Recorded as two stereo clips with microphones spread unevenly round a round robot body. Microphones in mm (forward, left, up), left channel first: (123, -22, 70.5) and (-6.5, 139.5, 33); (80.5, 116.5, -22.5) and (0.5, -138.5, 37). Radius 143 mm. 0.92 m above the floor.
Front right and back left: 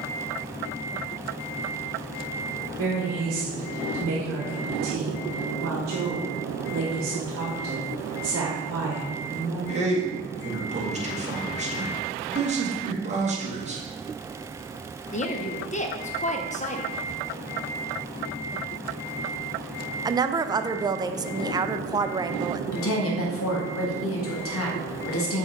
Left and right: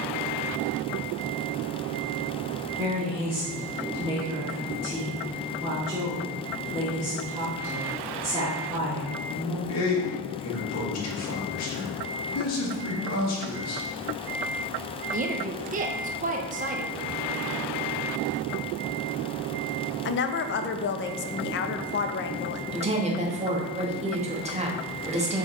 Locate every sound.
2.8 s a woman speaking: 175° left, 2 m
9.7 s a man speaking: 80° left, 1.9 m
15.1 s a woman speaking: 60° right, 0.7 m
20.1 s a woman speaking: 70° left, 0.5 m
22.7 s a woman speaking: 35° right, 1.4 m